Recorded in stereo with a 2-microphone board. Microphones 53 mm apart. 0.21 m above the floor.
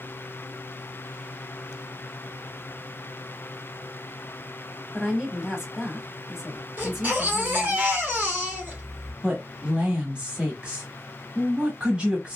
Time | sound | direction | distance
4.9 | a woman speaking | 10° right (ahead or behind) | 1.0 m
6.8 | a baby crying | 35° right (ahead or behind) | 1.2 m
9.2 | a woman speaking | 20° right (ahead or behind) | 1.0 m